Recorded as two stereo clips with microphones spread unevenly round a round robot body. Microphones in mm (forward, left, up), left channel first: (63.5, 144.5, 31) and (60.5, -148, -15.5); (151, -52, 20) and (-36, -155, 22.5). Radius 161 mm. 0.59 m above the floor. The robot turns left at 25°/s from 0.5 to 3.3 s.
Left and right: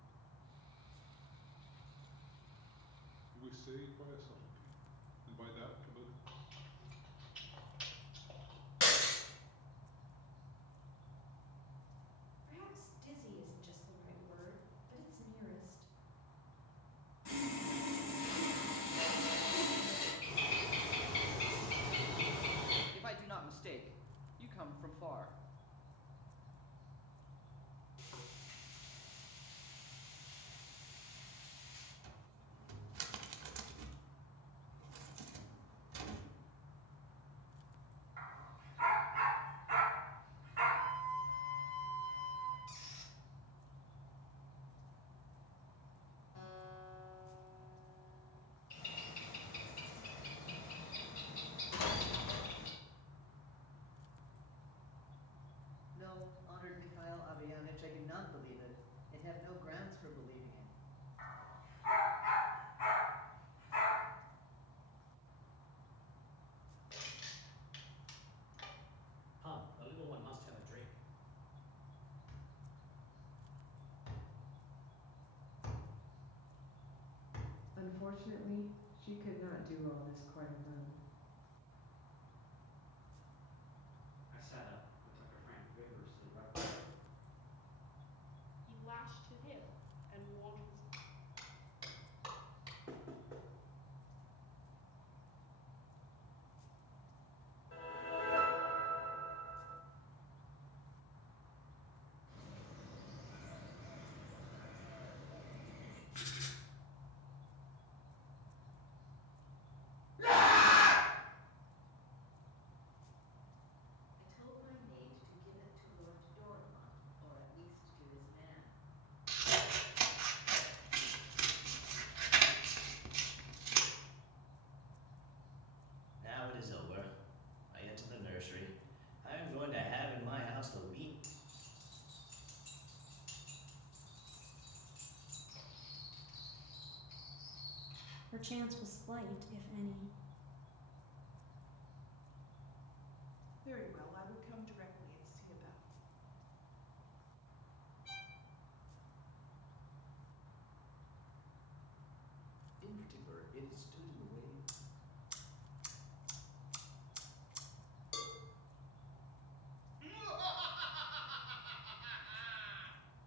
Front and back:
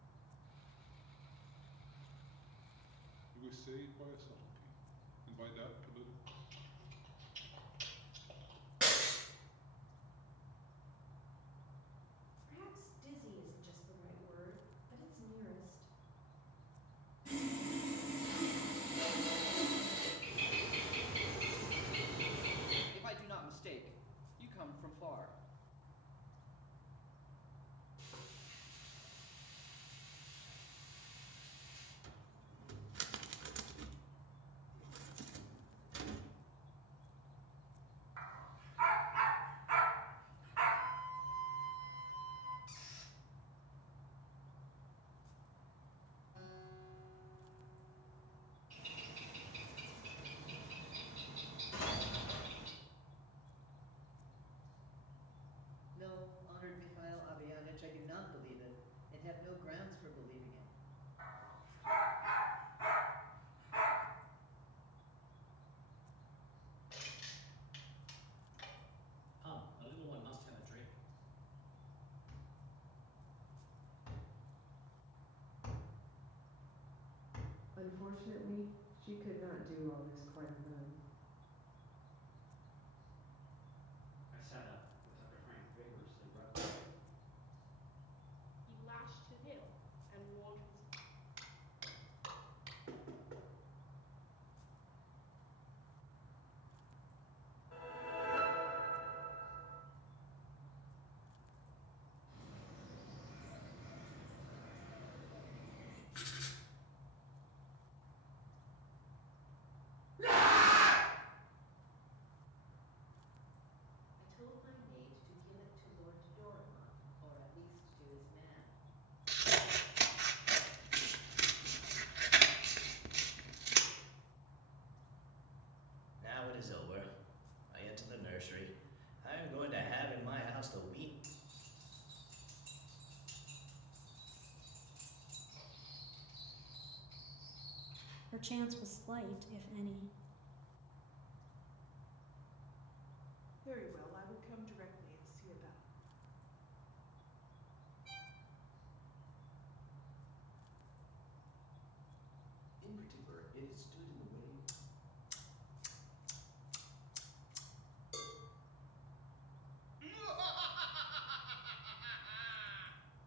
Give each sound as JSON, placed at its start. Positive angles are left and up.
{"t": 3.3, "sound": "a man speaking", "azimuth_deg": -160, "distance_m": 0.7}
{"t": 6.3, "sound": "chewing", "azimuth_deg": -160, "distance_m": 0.9}
{"t": 8.8, "sound": "breaking glass", "azimuth_deg": 120, "distance_m": 2.5}
{"t": 12.5, "sound": "a woman speaking", "azimuth_deg": 75, "distance_m": 3.0}
{"t": 17.2, "sound": "sawing", "azimuth_deg": 100, "distance_m": 2.0}
{"t": 20.2, "sound": "a bird", "azimuth_deg": 110, "distance_m": 2.0}
{"t": 22.9, "sound": "a man speaking", "azimuth_deg": -5, "distance_m": 0.8}
{"t": 28.0, "sound": "frying", "azimuth_deg": 105, "distance_m": 1.3}
{"t": 32.0, "sound": "a cupboard door", "azimuth_deg": -120, "distance_m": 0.5}
{"t": 38.2, "sound": "a dog barking", "azimuth_deg": -155, "distance_m": 0.7}
{"t": 40.7, "sound": "a flute", "azimuth_deg": 125, "distance_m": 3.0}
{"t": 42.7, "sound": "a squeak", "azimuth_deg": 25, "distance_m": 1.1}
{"t": 46.4, "sound": "a guitar", "azimuth_deg": 135, "distance_m": 2.5}
{"t": 48.7, "sound": "a bird", "azimuth_deg": 145, "distance_m": 0.6}
{"t": 51.7, "sound": "an explosion", "azimuth_deg": 75, "distance_m": 1.0}
{"t": 56.0, "sound": "a man speaking", "azimuth_deg": 180, "distance_m": 1.1}
{"t": 61.2, "sound": "a dog barking", "azimuth_deg": 105, "distance_m": 2.5}
{"t": 66.9, "sound": "crushing", "azimuth_deg": 35, "distance_m": 1.6}
{"t": 69.4, "sound": "a man speaking", "azimuth_deg": -170, "distance_m": 2.5}
{"t": 72.3, "sound": "a thud", "azimuth_deg": 45, "distance_m": 3.0}
{"t": 77.8, "sound": "a woman speaking", "azimuth_deg": 135, "distance_m": 0.7}
{"t": 84.3, "sound": "a man speaking", "azimuth_deg": 115, "distance_m": 3.5}
{"t": 86.5, "sound": "a gunshot", "azimuth_deg": 180, "distance_m": 2.0}
{"t": 88.7, "sound": "a woman speaking", "azimuth_deg": 25, "distance_m": 1.0}
{"t": 90.9, "sound": "a clap", "azimuth_deg": -165, "distance_m": 2.5}
{"t": 92.9, "sound": "knocking", "azimuth_deg": -165, "distance_m": 1.4}
{"t": 97.7, "sound": "a whoosh", "azimuth_deg": 40, "distance_m": 1.2}
{"t": 102.3, "sound": "a bird", "azimuth_deg": 145, "distance_m": 3.0}
{"t": 106.1, "sound": "writing", "azimuth_deg": 25, "distance_m": 1.0}
{"t": 110.2, "sound": "a scream", "azimuth_deg": 135, "distance_m": 1.5}
{"t": 114.2, "sound": "a woman speaking", "azimuth_deg": 80, "distance_m": 1.9}
{"t": 119.3, "sound": "scissors", "azimuth_deg": -110, "distance_m": 0.5}
{"t": 126.2, "sound": "a man speaking", "azimuth_deg": -135, "distance_m": 1.0}
{"t": 131.2, "sound": "keys jangling", "azimuth_deg": 150, "distance_m": 2.0}
{"t": 135.5, "sound": "cutlery clinking", "azimuth_deg": 110, "distance_m": 1.8}
{"t": 138.3, "sound": "a woman speaking", "azimuth_deg": -115, "distance_m": 0.6}
{"t": 143.7, "sound": "a woman speaking", "azimuth_deg": 60, "distance_m": 1.3}
{"t": 148.1, "sound": "a violin", "azimuth_deg": 120, "distance_m": 1.3}
{"t": 152.8, "sound": "a man speaking", "azimuth_deg": 25, "distance_m": 1.8}
{"t": 154.7, "sound": "ticking", "azimuth_deg": 0, "distance_m": 0.7}
{"t": 158.1, "sound": "a cowbell", "azimuth_deg": 80, "distance_m": 0.9}
{"t": 160.0, "sound": "laughter", "azimuth_deg": -130, "distance_m": 1.1}